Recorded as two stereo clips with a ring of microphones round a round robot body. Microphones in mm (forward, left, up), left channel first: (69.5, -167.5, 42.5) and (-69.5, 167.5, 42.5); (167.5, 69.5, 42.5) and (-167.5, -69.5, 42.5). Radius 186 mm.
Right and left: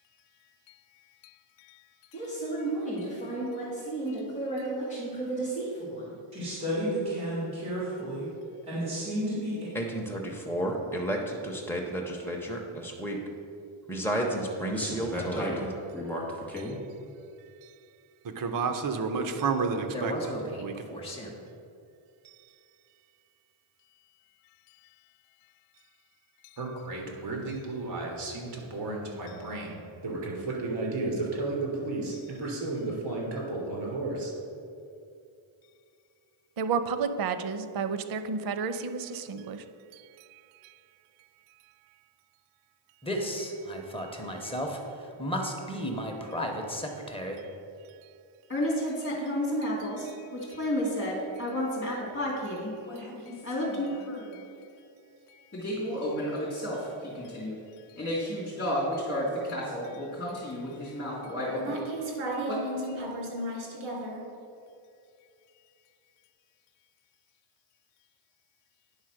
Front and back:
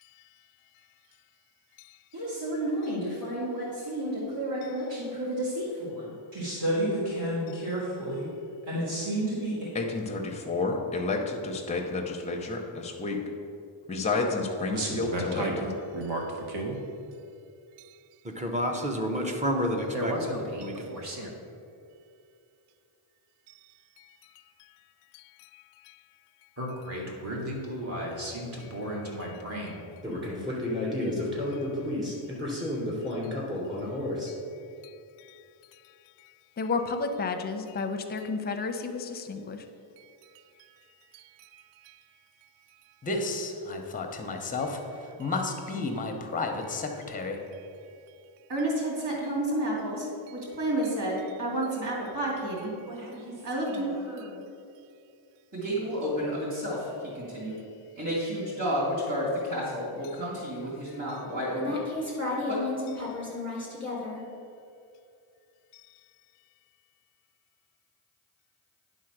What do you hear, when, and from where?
2.1 s a woman speaking: 135° right, 2 m
6.3 s a woman speaking: 175° right, 3 m
9.8 s a man speaking: 5° left, 0.8 m
14.7 s a man speaking: 155° right, 1.3 m
18.2 s a man speaking: 135° left, 0.8 m
19.8 s a man speaking: 140° right, 1.2 m
26.6 s a man speaking: 150° left, 1.9 m
30.0 s a man speaking: 125° left, 3 m
36.6 s a woman speaking: 85° left, 0.6 m
43.0 s a man speaking: 10° right, 0.9 m
48.5 s a woman speaking: 125° right, 2.5 m
52.9 s a woman speaking: 130° right, 2.5 m
55.5 s a man speaking: 125° right, 2.5 m
61.5 s a woman speaking: 125° left, 2.5 m